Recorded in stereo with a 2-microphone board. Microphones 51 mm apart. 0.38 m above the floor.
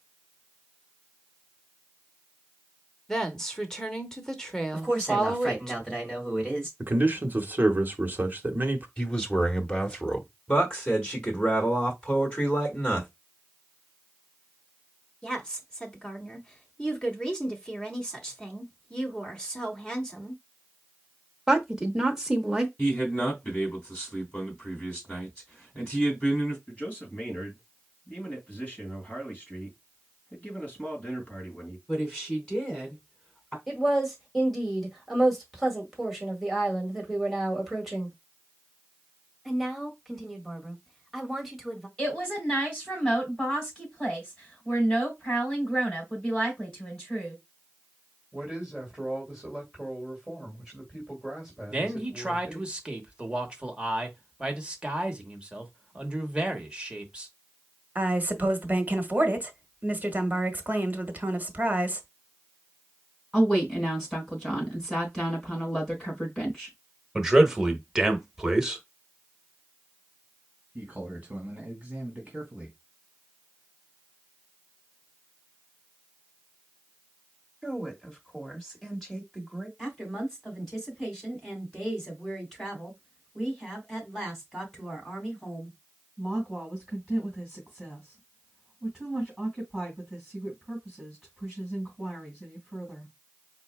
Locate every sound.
3.1 s a woman speaking: 15° left (ahead or behind), 0.8 m
4.7 s a man speaking: 15° left (ahead or behind), 2 m
6.8 s a man speaking: 35° right (ahead or behind), 0.9 m
9.0 s a man speaking: 25° left (ahead or behind), 1.0 m
10.5 s a man speaking: 20° left (ahead or behind), 1.5 m
15.2 s a woman speaking: 20° left (ahead or behind), 1.2 m
21.5 s a woman speaking: 10° right (ahead or behind), 0.9 m
22.8 s a man speaking: 20° left (ahead or behind), 2.5 m
26.7 s a man speaking: 30° left (ahead or behind), 3.5 m
31.9 s a woman speaking: 15° left (ahead or behind), 3 m
33.7 s a woman speaking: centre (ahead or behind), 1.6 m
39.5 s a woman speaking: centre (ahead or behind), 1.3 m
42.0 s a woman speaking: 20° left (ahead or behind), 3 m
48.3 s a man speaking: 5° right (ahead or behind), 1.9 m
51.7 s a man speaking: 15° right (ahead or behind), 1.0 m
58.0 s a woman speaking: 30° right (ahead or behind), 1.0 m
63.3 s a woman speaking: 15° left (ahead or behind), 3 m
67.2 s a man speaking: 10° right (ahead or behind), 0.9 m
70.8 s a man speaking: 20° right (ahead or behind), 1.6 m
77.6 s a woman speaking: 10° left (ahead or behind), 1.8 m
79.8 s a woman speaking: 10° left (ahead or behind), 2.5 m
86.2 s a woman speaking: centre (ahead or behind), 2.5 m